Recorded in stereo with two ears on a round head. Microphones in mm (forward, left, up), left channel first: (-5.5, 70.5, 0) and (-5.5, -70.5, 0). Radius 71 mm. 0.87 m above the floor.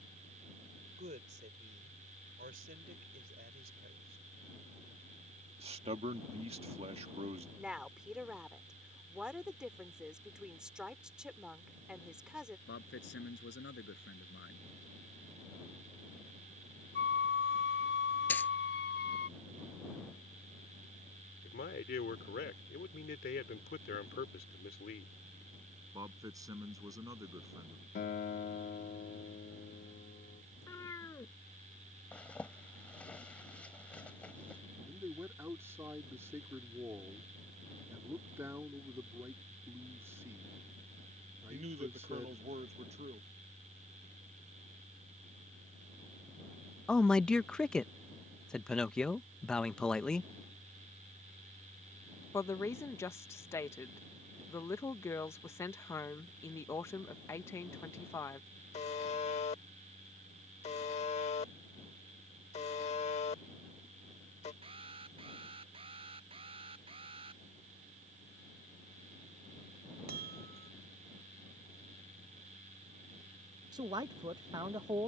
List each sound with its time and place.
1.0 s a woman speaking: 50° right (ahead or behind); by 4.2 s 70° right (ahead or behind)
5.6 s a man speaking: 40° right (ahead or behind)
7.6 s a woman speaking: 5° right (ahead or behind)
12.7 s a man speaking: 80° left
16.9 s a flute: 85° left
18.3 s a dropped coin: 10° left (ahead or behind)
21.4 s a man speaking: 65° left (ahead or behind)
25.9 s a man speaking: 20° right (ahead or behind)
27.9 s a guitar: 50° left (ahead or behind)
30.5 s a cat meowing: 20° left (ahead or behind)
32.1 s a zipper: 10° left (ahead or behind)
34.9 s a man speaking: 15° right (ahead or behind)
41.5 s a man speaking: 45° right (ahead or behind)
46.9 s a man speaking: 5° left (ahead or behind)
52.3 s a woman speaking: 15° left (ahead or behind)
58.7 s a buzzer: 40° left (ahead or behind)
64.6 s an alarm: 35° right (ahead or behind)
70.1 s a chime: 70° right (ahead or behind)
73.7 s a man speaking: 25° right (ahead or behind)